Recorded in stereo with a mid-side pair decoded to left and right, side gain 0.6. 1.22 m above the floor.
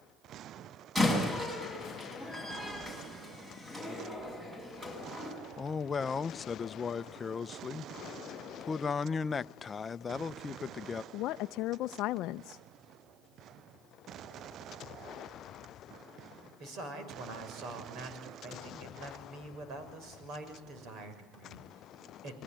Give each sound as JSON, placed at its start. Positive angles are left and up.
{"t": 0.9, "sound": "a door slam", "azimuth_deg": -15, "distance_m": 8.0}
{"t": 5.6, "sound": "a man speaking", "azimuth_deg": 25, "distance_m": 0.7}
{"t": 11.1, "sound": "a woman speaking", "azimuth_deg": 65, "distance_m": 0.5}
{"t": 16.6, "sound": "a man speaking", "azimuth_deg": -55, "distance_m": 6.5}